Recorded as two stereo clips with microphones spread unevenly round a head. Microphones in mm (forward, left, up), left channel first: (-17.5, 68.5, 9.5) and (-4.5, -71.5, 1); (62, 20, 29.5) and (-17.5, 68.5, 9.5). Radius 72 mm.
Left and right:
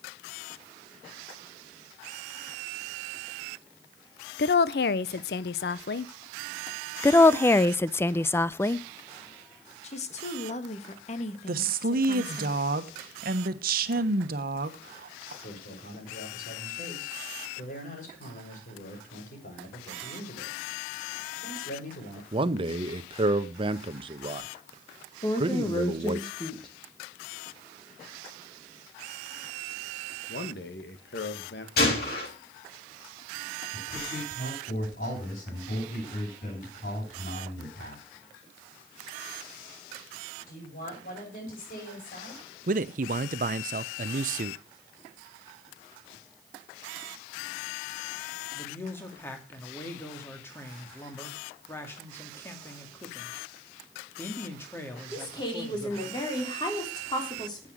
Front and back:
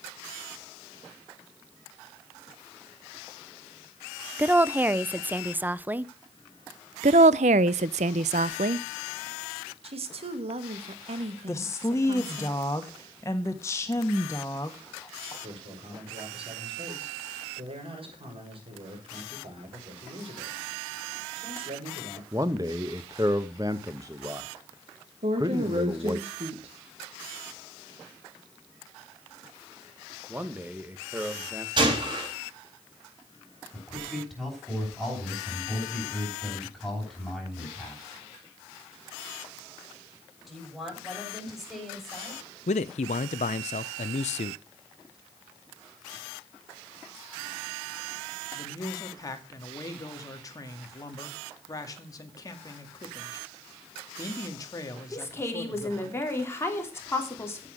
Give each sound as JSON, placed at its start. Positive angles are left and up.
{"t": 4.4, "sound": "a woman speaking", "azimuth_deg": 80, "distance_m": 0.7}
{"t": 7.0, "sound": "a woman speaking", "azimuth_deg": 170, "distance_m": 0.5}
{"t": 9.8, "sound": "a woman speaking", "azimuth_deg": 140, "distance_m": 1.7}
{"t": 11.5, "sound": "a woman speaking", "azimuth_deg": -105, "distance_m": 1.3}
{"t": 15.4, "sound": "a man speaking", "azimuth_deg": 130, "distance_m": 6.5}
{"t": 22.3, "sound": "a man speaking", "azimuth_deg": -140, "distance_m": 0.9}
{"t": 25.2, "sound": "a woman speaking", "azimuth_deg": 155, "distance_m": 1.7}
{"t": 30.3, "sound": "a man speaking", "azimuth_deg": 80, "distance_m": 1.8}
{"t": 31.8, "sound": "a gunshot", "azimuth_deg": 110, "distance_m": 6.5}
{"t": 33.7, "sound": "a man speaking", "azimuth_deg": 60, "distance_m": 8.5}
{"t": 40.5, "sound": "a woman speaking", "azimuth_deg": 60, "distance_m": 8.5}
{"t": 42.7, "sound": "a man speaking", "azimuth_deg": -45, "distance_m": 0.6}
{"t": 48.5, "sound": "a man speaking", "azimuth_deg": 20, "distance_m": 2.0}
{"t": 55.1, "sound": "a woman speaking", "azimuth_deg": 30, "distance_m": 3.5}